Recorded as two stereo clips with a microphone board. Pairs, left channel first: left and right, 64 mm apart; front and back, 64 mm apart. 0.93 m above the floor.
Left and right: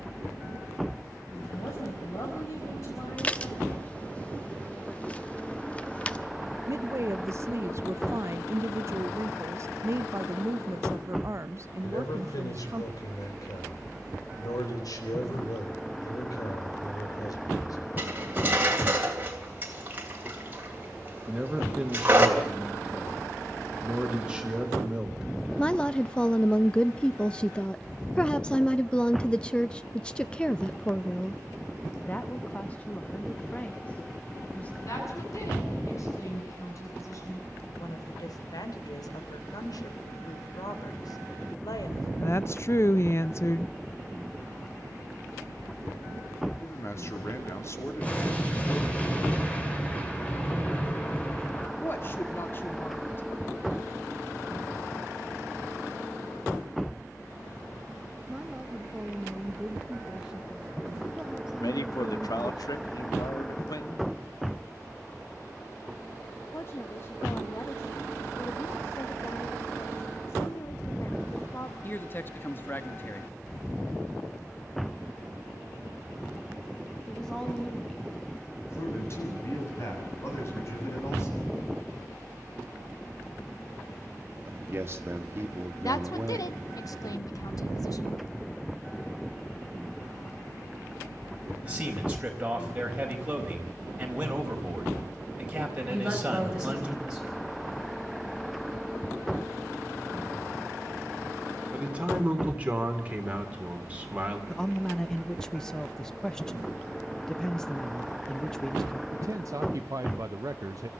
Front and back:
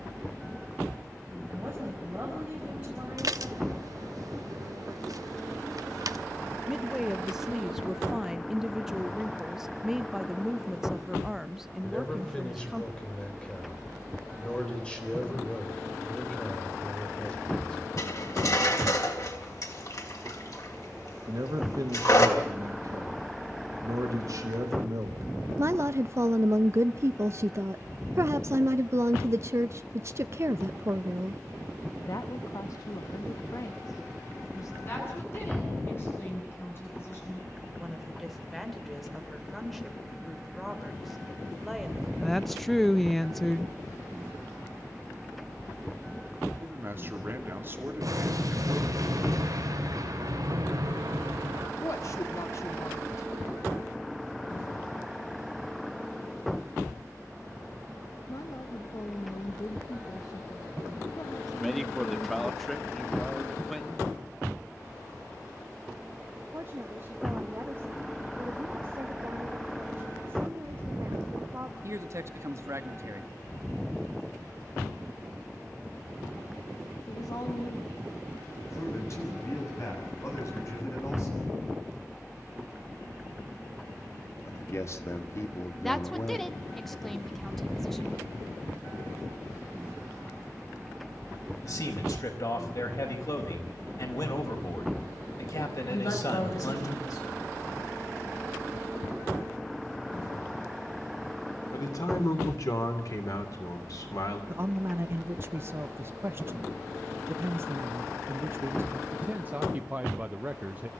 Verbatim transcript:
What a lovely entire midway of the sleeves were fine, individual wrinkles, made by the movement of her arms in Never working from finished trunk. milking that cow, nor did she ever milk any cow for her husband. Never finished milking that cow, nor did she ever milk it. My lot had fallen among good people, she thought. Perhaps I might have belonged to the church which took care of that poor widow. That would cost you a hundred francs. Yes, that's what did it, exclaimed Count Opposition. One of the disadvantages of her friendship with Ruth Roberts. Lionel. That's true, he answered. The master ran down, sword in hand. What should not you mind? My lot had fallen among good people, she thought. Perhaps ready for the trial trip? Inquired the Quentin. Fortunately, she fell on the other side. There was no extended downward approach, so nearly to the ground that a fall. Here the text becomes fragmentary. It was all an illusion. Jordan too reeled back. Others were driven in also. I guess them people have gone away. That's what did it, exclaimed the Count Opposition. The seamen stripped off their heavy clothing and went overboard. The captain and his son plunged. By the time Uncle John came out to him, smiling on the manner in which we solve this question depends the manner in which we interpret it. The tense occupied by the wreckers had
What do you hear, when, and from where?
1.5 s a woman speaking: 110° left, 5.5 m
3.2 s dishes clattering: 160° left, 0.8 m
6.7 s a woman speaking: 100° right, 0.7 m
11.8 s a man speaking: 75° left, 4 m
18.0 s cutlery clinking: 30° right, 3 m
21.3 s a man speaking: 165° right, 2.0 m
25.6 s a woman speaking: 155° left, 0.5 m
32.0 s a woman speaking: 25° left, 1.0 m
34.8 s a woman speaking: 55° left, 10 m
37.8 s a woman speaking: 90° left, 3 m
42.2 s a woman speaking: 85° left, 0.6 m
46.6 s a man speaking: 130° left, 2.5 m
48.0 s an explosion: 155° left, 3.5 m
51.8 s a woman speaking: 35° left, 2 m
58.3 s a woman speaking: 15° right, 1.2 m
61.6 s a man speaking: 90° left, 1.4 m
66.5 s a woman speaking: 130° left, 0.9 m
71.8 s a man speaking: 140° left, 1.3 m
77.1 s a woman speaking: 10° left, 1.9 m
78.6 s a man speaking: 45° left, 7.5 m
84.4 s a man speaking: 40° right, 1.6 m
85.8 s a woman speaking: 85° left, 1.4 m
91.6 s a man speaking: 20° right, 4.5 m
95.9 s a woman speaking: 15° right, 6.5 m
101.7 s a man speaking: 25° right, 3 m
104.5 s a man speaking: 165° left, 0.7 m
109.1 s a man speaking: 120° right, 0.5 m